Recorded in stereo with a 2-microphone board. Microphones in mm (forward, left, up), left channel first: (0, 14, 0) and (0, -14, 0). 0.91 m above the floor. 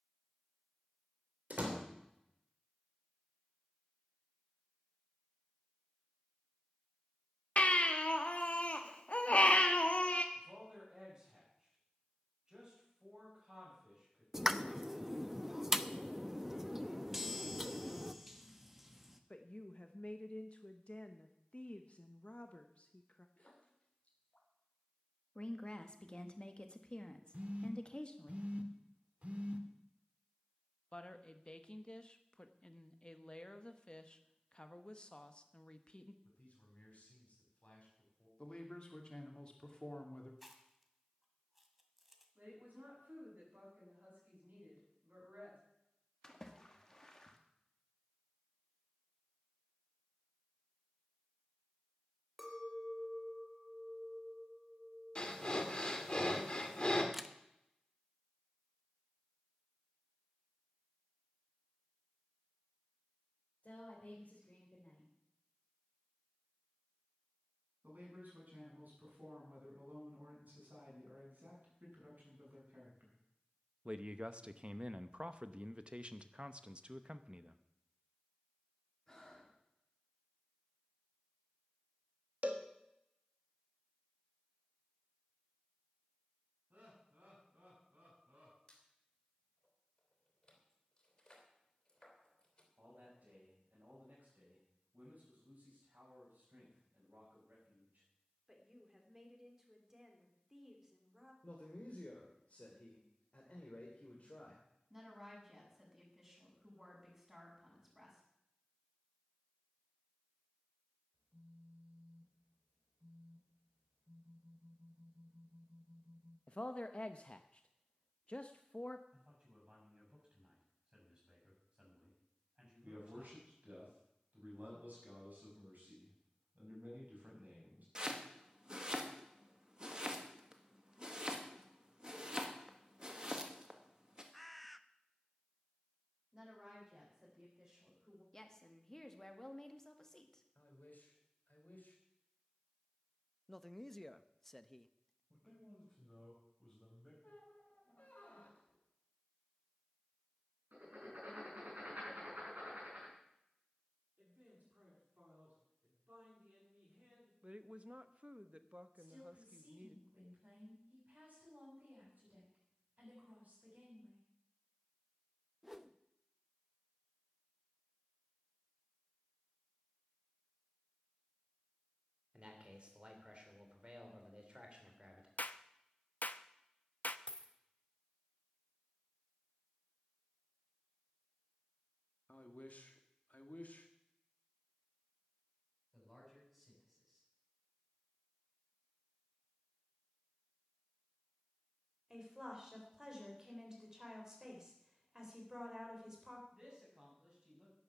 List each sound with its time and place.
1.5 s a door slam: 65° right (ahead or behind), 3 m
7.6 s a baby crying: 50° left (ahead or behind), 1.3 m
10.3 s a man speaking: 25° right (ahead or behind), 6.5 m
14.3 s a pop: 15° right (ahead or behind), 0.6 m
17.1 s a chime: 10° right (ahead or behind), 1.2 m
19.3 s a woman speaking: 45° left (ahead or behind), 1.0 m
23.4 s a splash: 50° left (ahead or behind), 4 m
25.4 s a woman speaking: 35° left (ahead or behind), 1.6 m
27.3 s a phone buzzing: 50° right (ahead or behind), 1.2 m
30.9 s a woman speaking: 35° left (ahead or behind), 1.2 m
36.2 s a man speaking: 55° left (ahead or behind), 5 m
38.4 s a man speaking: 35° left (ahead or behind), 2.5 m
40.4 s chewing: 10° right (ahead or behind), 1.8 m
42.4 s a woman speaking: 80° right, 7.5 m
46.2 s a splash: 20° left (ahead or behind), 1.8 m
52.4 s a clink: 10° right (ahead or behind), 3 m
55.1 s breathing: 35° left (ahead or behind), 1.9 m
57.1 s a camera shutter: 5° right (ahead or behind), 0.8 m
63.6 s a woman speaking: 55° left (ahead or behind), 4 m
67.8 s a man speaking: 90° right, 7 m
73.8 s a man speaking: 40° right (ahead or behind), 0.7 m
79.1 s breathing: 20° left (ahead or behind), 3 m
82.4 s a cowbell: 60° right (ahead or behind), 1.5 m
86.7 s laughter: 85° right, 7.5 m
88.7 s a squeak: 30° left (ahead or behind), 3.5 m
92.8 s a man speaking: 85° right, 6.5 m
98.5 s a woman speaking: 20° right (ahead or behind), 3 m
101.4 s a man speaking: 55° left (ahead or behind), 2.5 m
104.9 s a woman speaking: 20° right (ahead or behind), 5.5 m
111.1 s a phone buzzing: 50° right (ahead or behind), 4 m
116.5 s a man speaking: 45° left (ahead or behind), 0.6 m
119.1 s a man speaking: 35° right (ahead or behind), 7 m
122.8 s a man speaking: 85° right, 7 m
128.0 s chopping: 30° right (ahead or behind), 1.7 m
134.3 s a bird: centre (ahead or behind), 0.7 m
136.3 s a woman speaking: 30° right (ahead or behind), 4.5 m
138.3 s a woman speaking: 20° left (ahead or behind), 1.8 m
140.6 s a man speaking: 80° left, 4 m
143.5 s a man speaking: 10° left (ahead or behind), 0.6 m
145.3 s a man speaking: 5° left (ahead or behind), 4.5 m
147.2 s a squeak: 80° left, 3.5 m
150.7 s writing: 90° right, 5.5 m
154.2 s a man speaking: 85° right, 8.5 m
157.4 s a woman speaking: 50° right (ahead or behind), 0.9 m
158.9 s a woman speaking: 75° right (ahead or behind), 7.5 m
165.6 s a whoosh: 15° right (ahead or behind), 0.6 m
172.3 s a man speaking: 40° right (ahead or behind), 3.5 m
175.4 s a clap: 70° left (ahead or behind), 0.6 m
177.3 s a dropped coin: 40° left (ahead or behind), 1.3 m
182.3 s a man speaking: 60° left (ahead or behind), 1.8 m
185.9 s a man speaking: 5° right (ahead or behind), 7.5 m
192.1 s a woman speaking: 20° right (ahead or behind), 4 m
196.5 s a man speaking: 30° right (ahead or behind), 6.5 m